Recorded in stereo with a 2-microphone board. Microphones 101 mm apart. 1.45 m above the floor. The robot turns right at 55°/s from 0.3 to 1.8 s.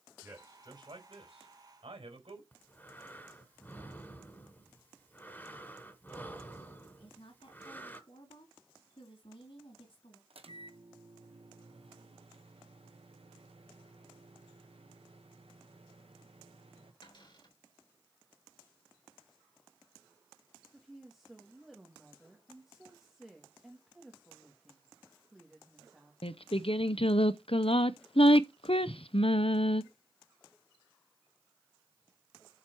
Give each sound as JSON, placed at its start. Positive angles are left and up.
{"t": 0.2, "sound": "a man speaking", "azimuth_deg": -160, "distance_m": 4.0}
{"t": 2.5, "sound": "breathing", "side_deg": 20, "distance_m": 1.7}
{"t": 7.0, "sound": "a woman speaking", "side_deg": 75, "distance_m": 3.5}
{"t": 10.3, "sound": "a microwave", "side_deg": -75, "distance_m": 1.1}
{"t": 17.0, "sound": "a cupboard door", "side_deg": 55, "distance_m": 4.0}
{"t": 20.7, "sound": "a woman speaking", "side_deg": -5, "distance_m": 1.6}
{"t": 26.2, "sound": "singing", "side_deg": 75, "distance_m": 0.5}